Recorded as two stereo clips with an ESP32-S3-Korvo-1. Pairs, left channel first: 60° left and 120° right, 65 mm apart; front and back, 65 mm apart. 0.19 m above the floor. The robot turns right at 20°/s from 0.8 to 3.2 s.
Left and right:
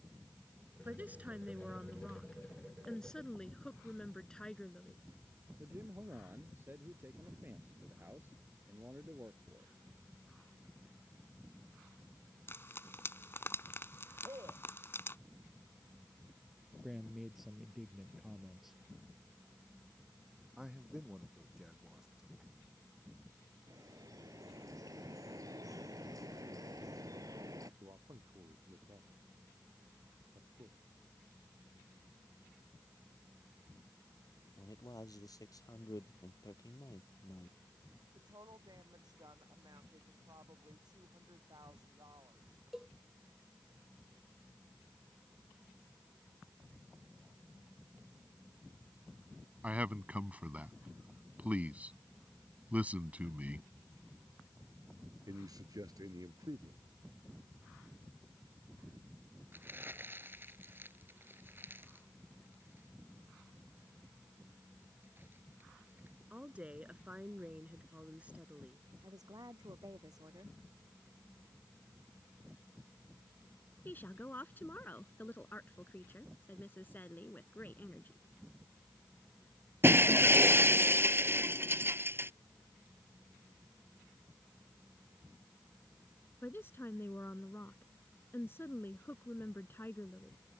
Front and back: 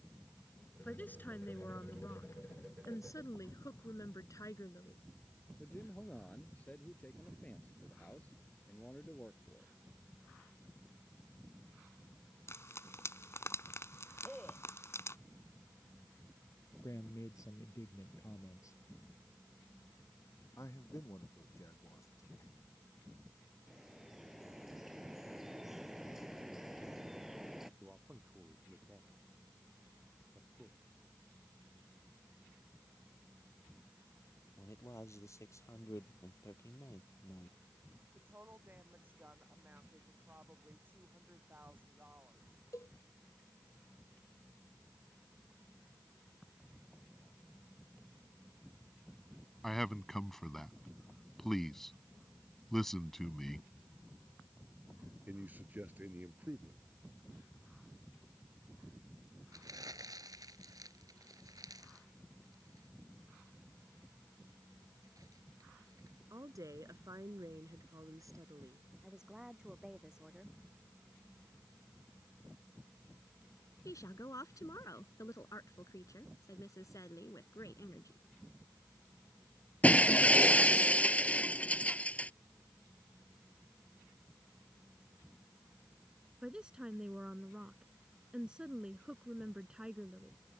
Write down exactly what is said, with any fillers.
By this time they were on the rock, and suddenly Hook remembered Tiger Lily. So Jim hung on, said he'd taken a fancy to the house, and wanted to work for it. Graham made some indignant comments. I have been one of those jaguars too. Tu as pas trop le temps. Of course. And it was the six hundred thirty-ninth night. The total damage done amounted to probably two hundred thousand dollars. I haven't come for that. Please, listen to me. Can you suggest any improvement? All day, a fine rain had fallen steadily. I was glad to obey this order. He shall go off tomorrow, the little artful creature, said Missus Sedley with great energy. By this time they were on the rock, and suddenly Hook remembered Tiger Lily.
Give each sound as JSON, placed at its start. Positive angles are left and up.
{"t": 0.8, "sound": "a woman speaking", "azimuth_deg": -65}
{"t": 5.6, "sound": "a man speaking", "azimuth_deg": -65}
{"t": 12.5, "sound": "frying", "azimuth_deg": 25}
{"t": 14.2, "sound": "a man speaking", "azimuth_deg": -85}
{"t": 16.8, "sound": "a man speaking", "azimuth_deg": -35}
{"t": 20.6, "sound": "a man speaking", "azimuth_deg": -40}
{"t": 23.7, "sound": "dripping", "azimuth_deg": -95}
{"t": 27.8, "sound": "a man speaking", "azimuth_deg": -100}
{"t": 34.6, "sound": "a man speaking", "azimuth_deg": 40}
{"t": 38.1, "sound": "a woman speaking", "azimuth_deg": -120}
{"t": 42.7, "sound": "a cowbell", "azimuth_deg": -35}
{"t": 49.6, "sound": "a man speaking", "azimuth_deg": -80}
{"t": 55.3, "sound": "a man speaking", "azimuth_deg": -120}
{"t": 59.5, "sound": "crumpling", "azimuth_deg": -175}
{"t": 66.3, "sound": "a woman speaking", "azimuth_deg": 175}
{"t": 69.0, "sound": "a woman speaking", "azimuth_deg": -100}
{"t": 73.8, "sound": "a woman speaking", "azimuth_deg": 5}
{"t": 79.8, "sound": "breaking glass", "azimuth_deg": -70}
{"t": 86.4, "sound": "a woman speaking", "azimuth_deg": 105}